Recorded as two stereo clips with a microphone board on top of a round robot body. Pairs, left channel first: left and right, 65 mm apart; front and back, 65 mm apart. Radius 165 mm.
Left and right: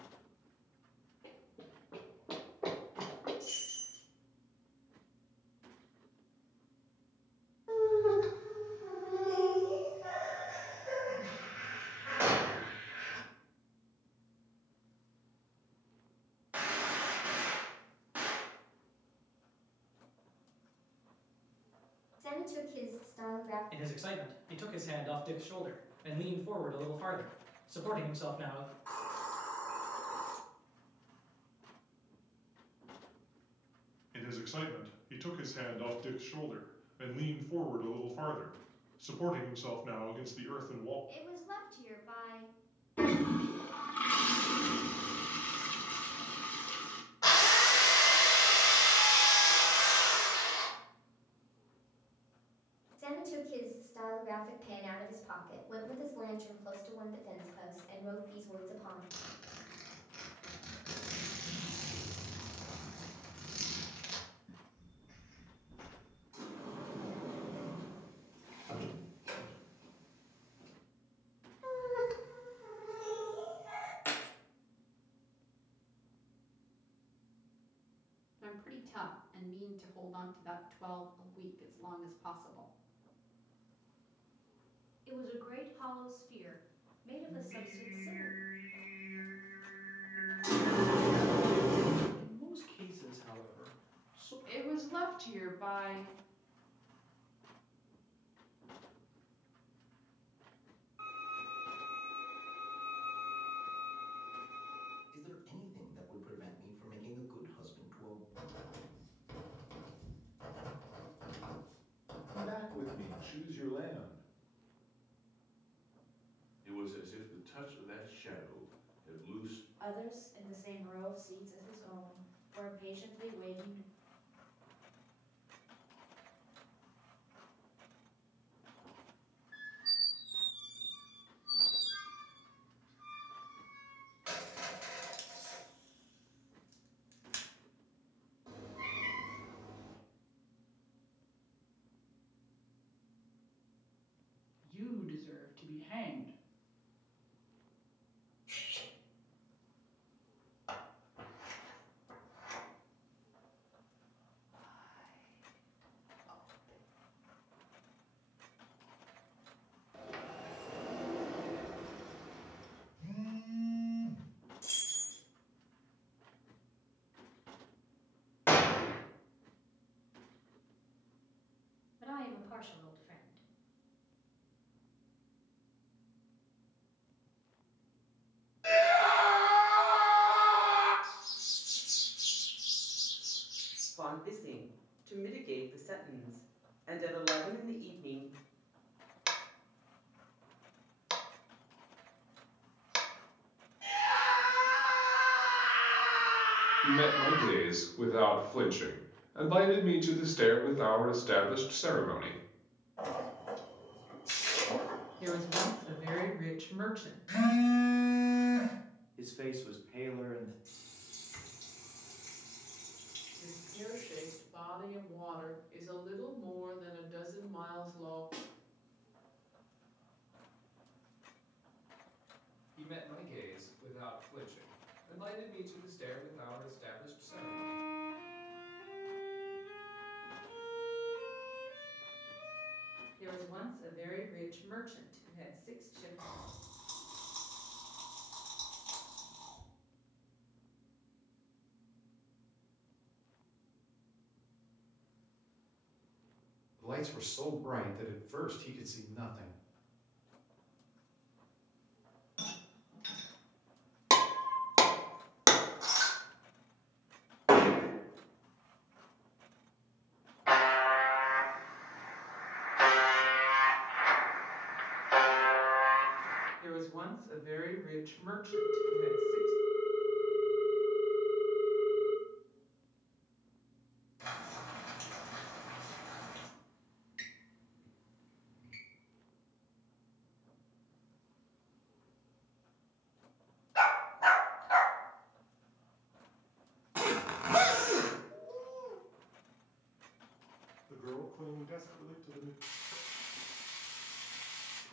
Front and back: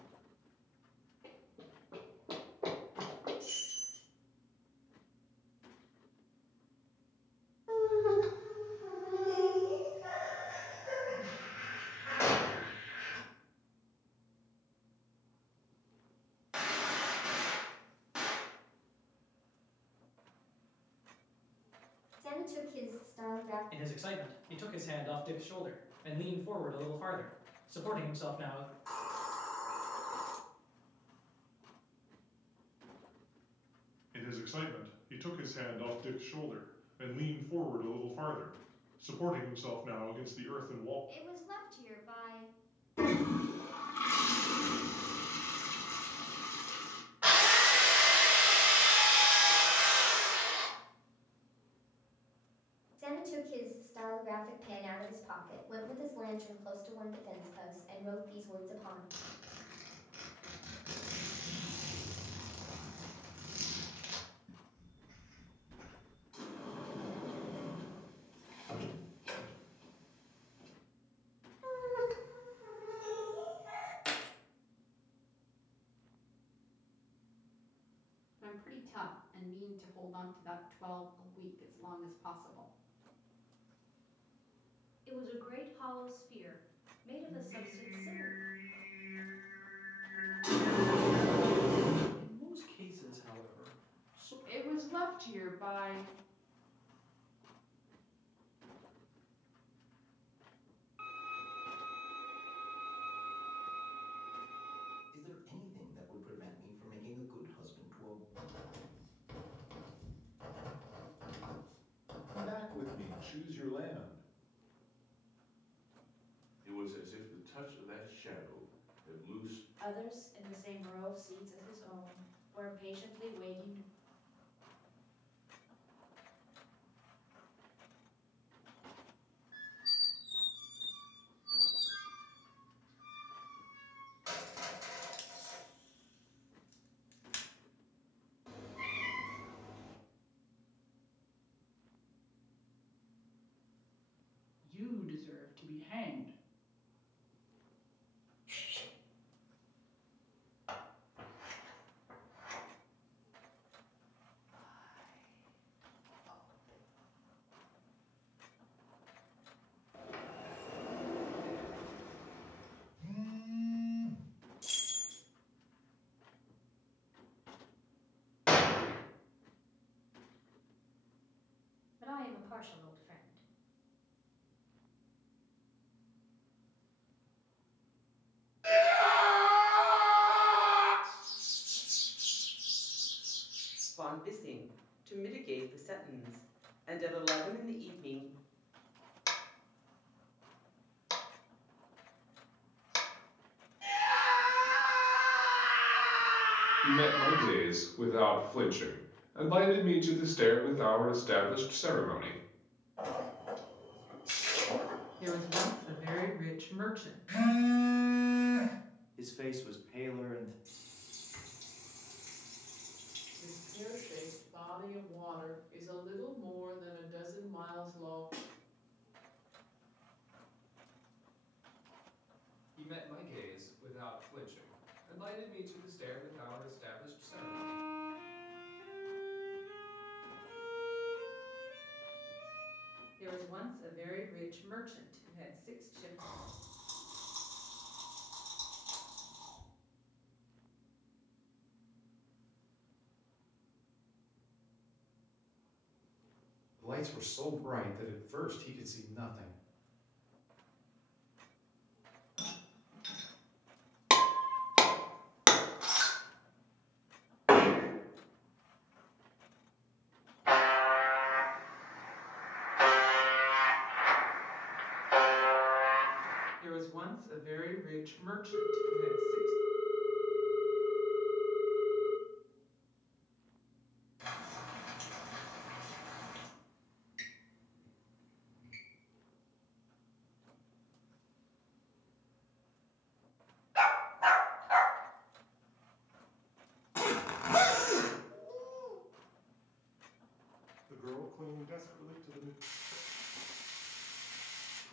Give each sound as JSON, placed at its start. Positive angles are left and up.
{"t": 1.2, "sound": "running footsteps", "azimuth_deg": 130, "distance_m": 0.5}
{"t": 3.4, "sound": "keys jangling", "azimuth_deg": 120, "distance_m": 1.4}
{"t": 7.7, "sound": "laughter", "azimuth_deg": 50, "distance_m": 1.5}
{"t": 12.2, "sound": "a gunshot", "azimuth_deg": -40, "distance_m": 0.8}
{"t": 16.5, "sound": "a gunshot", "azimuth_deg": -115, "distance_m": 0.8}
{"t": 22.2, "sound": "a woman speaking", "azimuth_deg": 120, "distance_m": 1.9}
{"t": 23.7, "sound": "a man speaking", "azimuth_deg": -25, "distance_m": 1.0}
{"t": 28.7, "sound": "a hiss", "azimuth_deg": 80, "distance_m": 1.0}
{"t": 34.1, "sound": "a man speaking", "azimuth_deg": 180, "distance_m": 0.9}
{"t": 41.1, "sound": "a woman speaking", "azimuth_deg": 50, "distance_m": 1.0}
{"t": 43.0, "sound": "a toilet flushing", "azimuth_deg": 30, "distance_m": 0.6}
{"t": 47.2, "sound": "a drill", "azimuth_deg": 115, "distance_m": 0.8}
{"t": 53.0, "sound": "a woman speaking", "azimuth_deg": 120, "distance_m": 1.8}
{"t": 59.1, "sound": "a zipper", "azimuth_deg": 155, "distance_m": 0.8}
{"t": 64.5, "sound": "footsteps", "azimuth_deg": -165, "distance_m": 1.3}
{"t": 66.3, "sound": "a sliding door", "azimuth_deg": -75, "distance_m": 1.3}
{"t": 71.6, "sound": "laughter", "azimuth_deg": -150, "distance_m": 0.9}
{"t": 74.0, "sound": "keys jangling", "azimuth_deg": 70, "distance_m": 0.6}
{"t": 78.4, "sound": "a woman speaking", "azimuth_deg": 10, "distance_m": 0.9}
{"t": 85.1, "sound": "a woman speaking", "azimuth_deg": -30, "distance_m": 1.5}
{"t": 87.3, "sound": "singing", "azimuth_deg": -165, "distance_m": 1.4}
{"t": 90.4, "sound": "a sliding door", "azimuth_deg": -120, "distance_m": 1.2}
{"t": 92.2, "sound": "a man speaking", "azimuth_deg": 155, "distance_m": 1.0}
{"t": 94.5, "sound": "a woman speaking", "azimuth_deg": 175, "distance_m": 1.0}
{"t": 101.0, "sound": "a violin", "azimuth_deg": -110, "distance_m": 0.7}
{"t": 105.1, "sound": "a man speaking", "azimuth_deg": -175, "distance_m": 1.8}
{"t": 108.3, "sound": "writing", "azimuth_deg": 115, "distance_m": 1.8}
{"t": 112.3, "sound": "a man speaking", "azimuth_deg": 75, "distance_m": 1.4}
{"t": 116.6, "sound": "a man speaking", "azimuth_deg": -175, "distance_m": 1.9}
{"t": 119.8, "sound": "a woman speaking", "azimuth_deg": -100, "distance_m": 1.2}
{"t": 129.5, "sound": "a squeak", "azimuth_deg": -160, "distance_m": 1.3}
{"t": 135.0, "sound": "tape being pulled", "azimuth_deg": -50, "distance_m": 0.8}
{"t": 138.5, "sound": "a cat meowing", "azimuth_deg": -90, "distance_m": 0.6}
{"t": 144.6, "sound": "a woman speaking", "azimuth_deg": 110, "distance_m": 1.3}
{"t": 148.5, "sound": "cutlery clinking", "azimuth_deg": 120, "distance_m": 0.9}
{"t": 150.7, "sound": "scissors", "azimuth_deg": 110, "distance_m": 1.2}
{"t": 154.5, "sound": "whispering", "azimuth_deg": 80, "distance_m": 1.7}
{"t": 159.9, "sound": "a sliding door", "azimuth_deg": -10, "distance_m": 0.7}
{"t": 163.0, "sound": "a phone buzzing", "azimuth_deg": 125, "distance_m": 1.9}
{"t": 164.6, "sound": "keys jangling", "azimuth_deg": 95, "distance_m": 0.6}
{"t": 168.5, "sound": "a gunshot", "azimuth_deg": 60, "distance_m": 0.7}
{"t": 172.0, "sound": "a woman speaking", "azimuth_deg": 160, "distance_m": 1.4}
{"t": 178.6, "sound": "a scream", "azimuth_deg": 120, "distance_m": 1.9}
{"t": 181.0, "sound": "a bird", "azimuth_deg": 60, "distance_m": 0.7}
{"t": 184.0, "sound": "a woman speaking", "azimuth_deg": -90, "distance_m": 1.1}
{"t": 187.3, "sound": "tapping", "azimuth_deg": -10, "distance_m": 0.6}
{"t": 193.8, "sound": "a scream", "azimuth_deg": 130, "distance_m": 1.3}
{"t": 196.8, "sound": "a man speaking", "azimuth_deg": 30, "distance_m": 1.1}
{"t": 203.0, "sound": "a splash", "azimuth_deg": 115, "distance_m": 1.9}
{"t": 205.2, "sound": "a woman speaking", "azimuth_deg": -160, "distance_m": 1.0}
{"t": 207.3, "sound": "a phone buzzing", "azimuth_deg": 65, "distance_m": 0.6}
{"t": 209.2, "sound": "a man speaking", "azimuth_deg": -100, "distance_m": 0.9}
{"t": 210.7, "sound": "a running tap", "azimuth_deg": 135, "distance_m": 1.4}
{"t": 213.4, "sound": "a woman speaking", "azimuth_deg": 175, "distance_m": 1.3}
{"t": 218.3, "sound": "a snare drum", "azimuth_deg": -155, "distance_m": 0.9}
{"t": 222.8, "sound": "a man speaking", "azimuth_deg": 110, "distance_m": 1.7}
{"t": 227.3, "sound": "a violin", "azimuth_deg": 145, "distance_m": 0.6}
{"t": 233.2, "sound": "a woman speaking", "azimuth_deg": 120, "distance_m": 1.2}
{"t": 236.2, "sound": "a pop", "azimuth_deg": 145, "distance_m": 1.4}
{"t": 246.8, "sound": "a man speaking", "azimuth_deg": -175, "distance_m": 1.5}
{"t": 252.4, "sound": "a rattle", "azimuth_deg": 110, "distance_m": 1.2}
{"t": 254.1, "sound": "breaking glass", "azimuth_deg": -105, "distance_m": 0.7}
{"t": 257.5, "sound": "hammering", "azimuth_deg": -115, "distance_m": 0.7}
{"t": 260.5, "sound": "a buzzer", "azimuth_deg": 180, "distance_m": 1.4}
{"t": 266.6, "sound": "a woman speaking", "azimuth_deg": 105, "distance_m": 1.4}
{"t": 268.5, "sound": "a ringtone", "azimuth_deg": 110, "distance_m": 1.4}
{"t": 274.2, "sound": "frying", "azimuth_deg": 115, "distance_m": 1.8}
{"t": 276.6, "sound": "a squeak", "azimuth_deg": -155, "distance_m": 1.2}
{"t": 283.8, "sound": "a dog barking", "azimuth_deg": 110, "distance_m": 1.3}
{"t": 286.9, "sound": "a zipper", "azimuth_deg": -40, "distance_m": 0.6}
{"t": 288.3, "sound": "a bird", "azimuth_deg": -145, "distance_m": 1.1}
{"t": 290.9, "sound": "a man speaking", "azimuth_deg": 140, "distance_m": 1.2}
{"t": 292.6, "sound": "frying", "azimuth_deg": 145, "distance_m": 0.7}